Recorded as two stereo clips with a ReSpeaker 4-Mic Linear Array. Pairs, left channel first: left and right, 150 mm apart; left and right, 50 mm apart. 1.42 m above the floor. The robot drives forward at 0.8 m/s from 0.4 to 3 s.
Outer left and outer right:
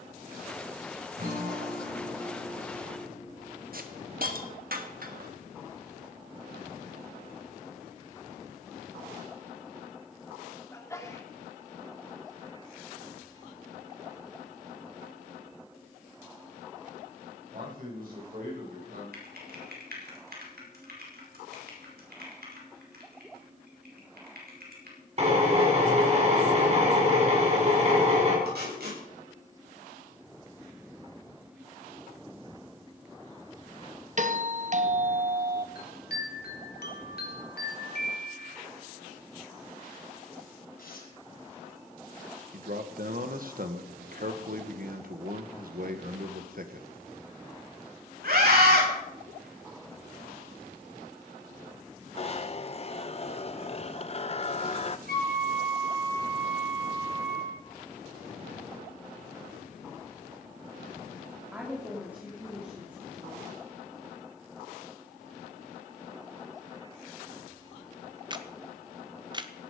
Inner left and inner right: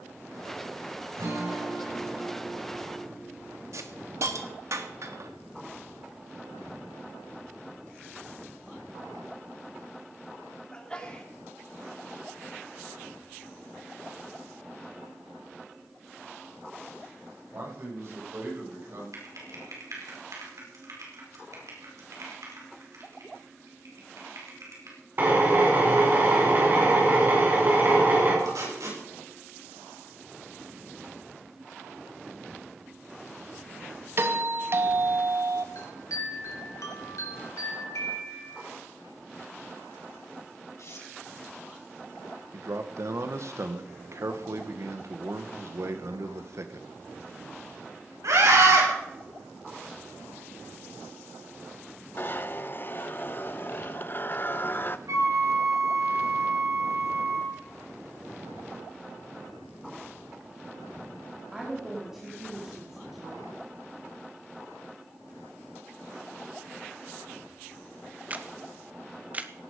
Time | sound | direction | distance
1.2 | a guitar | 80° right | 10 m
3.7 | a hiss | 65° right (ahead or behind) | 1.5 m
10.7 | a sneeze | 20° left (ahead or behind) | 3 m
17.5 | a man speaking | 65° right (ahead or behind) | 7.5 m
19.1 | typing on a keyboard | 75° right (ahead or behind) | 5 m
25.2 | a drill | 40° right (ahead or behind) | 5 m
28.4 | tape being pulled | 90° right | 8 m
34.2 | a doorbell | 50° right (ahead or behind) | 1.1 m
35.8 | a chime | 80° left | 3 m
40.8 | tearing paper | 65° left (ahead or behind) | 5 m
42.5 | a man speaking | 65° right (ahead or behind) | 1.5 m
48.2 | a scream | 80° right | 7 m
52.2 | a zipper | 40° left (ahead or behind) | 0.6 m
55.1 | a flute | 70° right (ahead or behind) | 4 m
61.5 | a woman speaking | 10° right (ahead or behind) | 3 m
68.3 | a camera shutter | 30° right (ahead or behind) | 1.0 m